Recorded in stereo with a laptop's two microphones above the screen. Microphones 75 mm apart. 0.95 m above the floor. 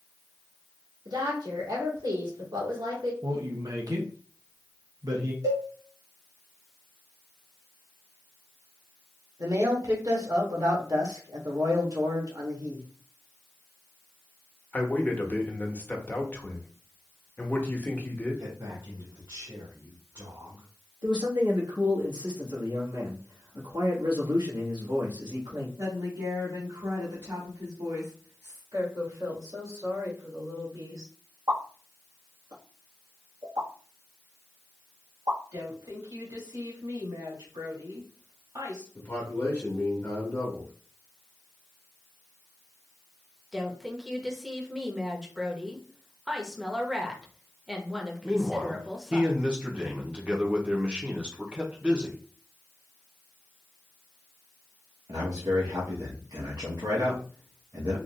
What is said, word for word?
The doctor, ever pleased with what was likely... Won't you make it? But he... The mail picked us up about dusk at the Royal George on the Heath. I waited a bit and then stepped out to him. And what do you think he did? Get back into the chair, you dog. There was something in the cool insistence of the young man, a quiet resolution in his voice as he clinked. Suddenly Garabin cried at the top of his voice. Scarecrow felt so sorry for the little beast. Don't think you deceive me, Madge Brody. I... The population, meantime, doubled. Don't think you deceive me, Madge Brody. I smell a rat, and one of considerable size. He and Mister Damon, together with their machinist, were kept busy. And I was very happy then, and I jumped right out. And then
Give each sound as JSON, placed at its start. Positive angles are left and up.
{"t": 1.1, "sound": "a woman speaking", "side_deg": -75, "distance_m": 2.5}
{"t": 3.2, "sound": "a man speaking", "side_deg": -55, "distance_m": 0.9}
{"t": 5.4, "sound": "a cowbell", "side_deg": -55, "distance_m": 2.5}
{"t": 9.4, "sound": "a man speaking", "side_deg": -55, "distance_m": 1.2}
{"t": 14.7, "sound": "a man speaking", "side_deg": 20, "distance_m": 1.2}
{"t": 18.4, "sound": "a man speaking", "side_deg": -60, "distance_m": 1.5}
{"t": 21.0, "sound": "a man speaking", "side_deg": -70, "distance_m": 1.7}
{"t": 25.8, "sound": "a woman speaking", "side_deg": -65, "distance_m": 1.8}
{"t": 28.7, "sound": "a woman speaking", "side_deg": -70, "distance_m": 2.5}
{"t": 31.5, "sound": "a pop", "side_deg": -70, "distance_m": 1.7}
{"t": 35.5, "sound": "a woman speaking", "side_deg": -60, "distance_m": 1.8}
{"t": 39.0, "sound": "a man speaking", "side_deg": 30, "distance_m": 1.1}
{"t": 43.5, "sound": "a woman speaking", "side_deg": -5, "distance_m": 0.8}
{"t": 48.2, "sound": "a man speaking", "side_deg": -15, "distance_m": 1.0}
{"t": 55.1, "sound": "a man speaking", "side_deg": -55, "distance_m": 1.5}